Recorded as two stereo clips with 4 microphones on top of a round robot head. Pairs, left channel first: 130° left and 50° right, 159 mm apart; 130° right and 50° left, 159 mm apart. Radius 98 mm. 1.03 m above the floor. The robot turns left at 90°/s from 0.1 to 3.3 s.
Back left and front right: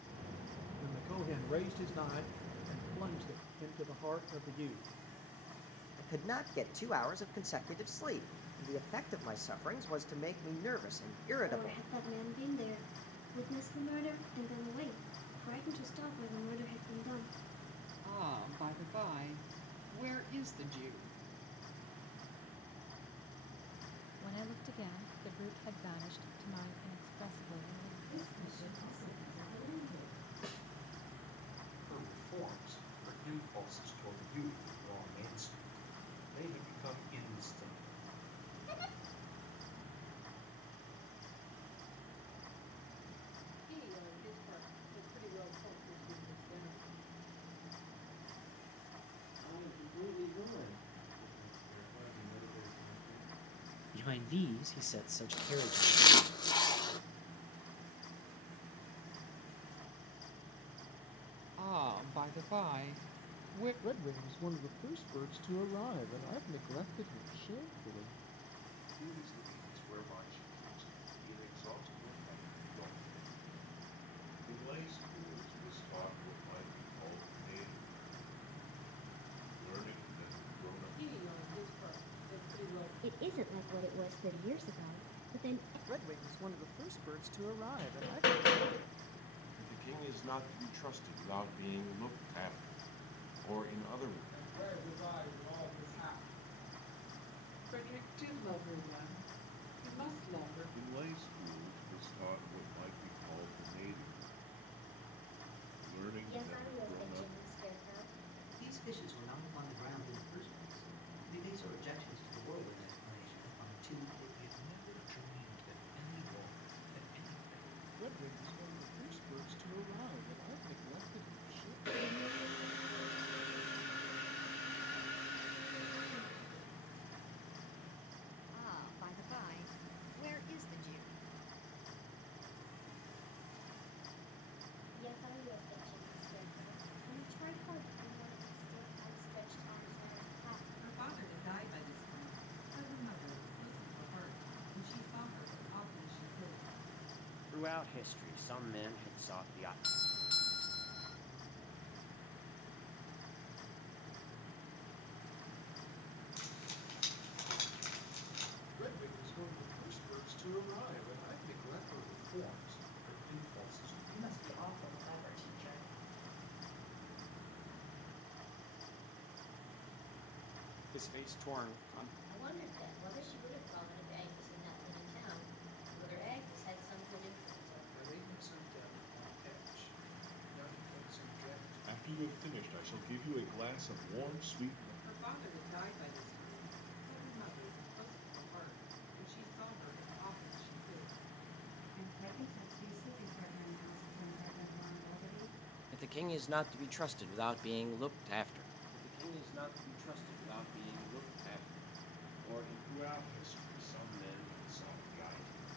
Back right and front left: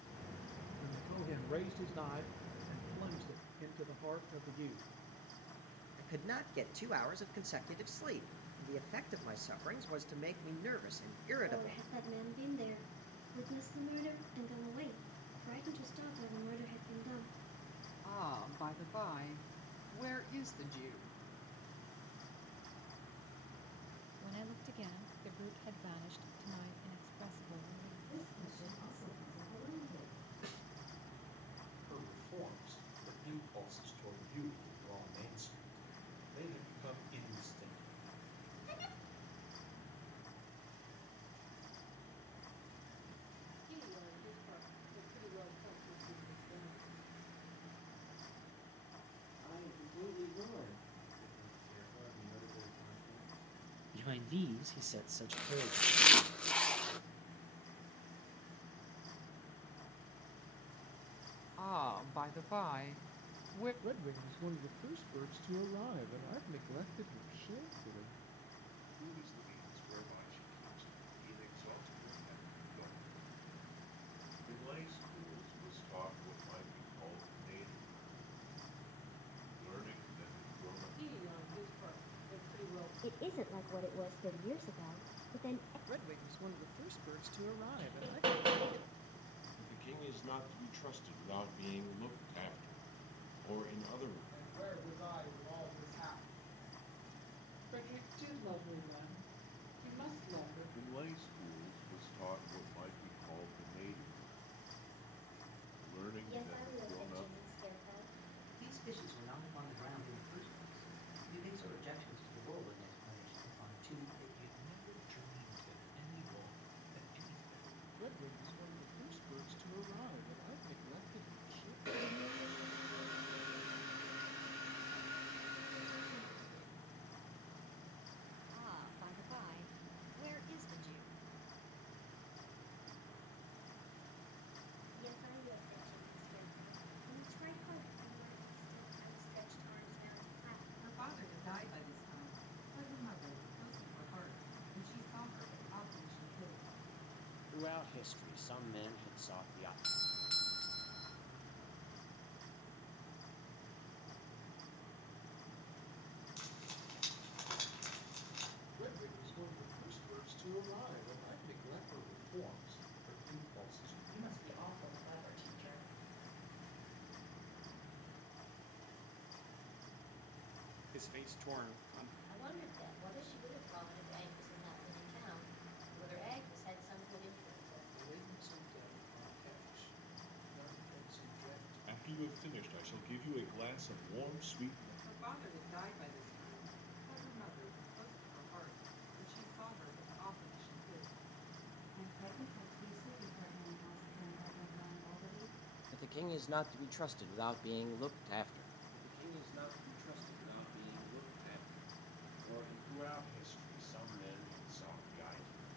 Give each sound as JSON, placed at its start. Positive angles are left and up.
{"t": 0.8, "sound": "a man speaking", "azimuth_deg": -115, "distance_m": 0.9}
{"t": 6.0, "sound": "a man speaking", "azimuth_deg": 60, "distance_m": 1.1}
{"t": 11.5, "sound": "a woman speaking", "azimuth_deg": 85, "distance_m": 3.0}
{"t": 18.0, "sound": "a woman speaking", "azimuth_deg": -65, "distance_m": 1.0}
{"t": 24.2, "sound": "a woman speaking", "azimuth_deg": 80, "distance_m": 0.6}
{"t": 28.1, "sound": "a woman speaking", "azimuth_deg": 160, "distance_m": 6.0}
{"t": 30.4, "sound": "a snare drum", "azimuth_deg": 45, "distance_m": 1.8}
{"t": 31.9, "sound": "a man speaking", "azimuth_deg": 105, "distance_m": 4.5}
{"t": 38.7, "sound": "a giggle", "azimuth_deg": -170, "distance_m": 1.5}
{"t": 43.7, "sound": "a woman speaking", "azimuth_deg": 100, "distance_m": 3.5}
{"t": 49.4, "sound": "a man speaking", "azimuth_deg": 170, "distance_m": 3.5}
{"t": 53.9, "sound": "a man speaking", "azimuth_deg": 95, "distance_m": 1.0}
{"t": 55.3, "sound": "chopping", "azimuth_deg": 155, "distance_m": 0.7}
{"t": 61.6, "sound": "a woman speaking", "azimuth_deg": -50, "distance_m": 0.6}
{"t": 63.8, "sound": "a man speaking", "azimuth_deg": 75, "distance_m": 0.6}
{"t": 69.0, "sound": "a man speaking", "azimuth_deg": 65, "distance_m": 3.0}
{"t": 74.5, "sound": "a man speaking", "azimuth_deg": 125, "distance_m": 6.0}
{"t": 81.0, "sound": "a woman speaking", "azimuth_deg": 140, "distance_m": 9.0}
{"t": 83.0, "sound": "a woman speaking", "azimuth_deg": -50, "distance_m": 0.6}
{"t": 85.9, "sound": "a man speaking", "azimuth_deg": 20, "distance_m": 0.6}
{"t": 87.8, "sound": "hammering", "azimuth_deg": 110, "distance_m": 0.6}
{"t": 89.6, "sound": "a man speaking", "azimuth_deg": -165, "distance_m": 1.5}
{"t": 94.3, "sound": "a woman speaking", "azimuth_deg": 135, "distance_m": 6.5}
{"t": 97.7, "sound": "a woman speaking", "azimuth_deg": 105, "distance_m": 4.5}
{"t": 100.7, "sound": "a man speaking", "azimuth_deg": -65, "distance_m": 0.7}
{"t": 106.2, "sound": "a woman speaking", "azimuth_deg": 110, "distance_m": 4.0}
{"t": 108.5, "sound": "a man speaking", "azimuth_deg": 130, "distance_m": 8.0}
{"t": 114.3, "sound": "a man speaking", "azimuth_deg": 100, "distance_m": 3.0}
{"t": 118.0, "sound": "a man speaking", "azimuth_deg": 0, "distance_m": 1.2}
{"t": 121.8, "sound": "a blender", "azimuth_deg": 120, "distance_m": 6.0}
{"t": 128.5, "sound": "a woman speaking", "azimuth_deg": 100, "distance_m": 0.8}
{"t": 134.9, "sound": "a woman speaking", "azimuth_deg": 70, "distance_m": 3.0}
{"t": 140.8, "sound": "a woman speaking", "azimuth_deg": 155, "distance_m": 8.0}
{"t": 147.5, "sound": "a man speaking", "azimuth_deg": -160, "distance_m": 0.9}
{"t": 149.8, "sound": "a doorbell", "azimuth_deg": 150, "distance_m": 0.8}
{"t": 156.4, "sound": "frying", "azimuth_deg": 145, "distance_m": 7.5}
{"t": 158.8, "sound": "a man speaking", "azimuth_deg": 105, "distance_m": 4.0}
{"t": 161.9, "sound": "a man speaking", "azimuth_deg": 165, "distance_m": 4.5}
{"t": 164.1, "sound": "a woman speaking", "azimuth_deg": 110, "distance_m": 5.0}
{"t": 170.9, "sound": "a man speaking", "azimuth_deg": 65, "distance_m": 1.3}
{"t": 172.3, "sound": "a woman speaking", "azimuth_deg": 140, "distance_m": 7.5}
{"t": 177.9, "sound": "a man speaking", "azimuth_deg": 115, "distance_m": 5.0}
{"t": 181.9, "sound": "a man speaking", "azimuth_deg": 5, "distance_m": 1.8}
{"t": 185.0, "sound": "a woman speaking", "azimuth_deg": 135, "distance_m": 9.5}
{"t": 191.9, "sound": "a woman speaking", "azimuth_deg": 160, "distance_m": 7.5}
{"t": 195.9, "sound": "a man speaking", "azimuth_deg": -145, "distance_m": 0.6}
{"t": 198.9, "sound": "a man speaking", "azimuth_deg": 40, "distance_m": 2.0}
{"t": 202.9, "sound": "a man speaking", "azimuth_deg": 145, "distance_m": 7.5}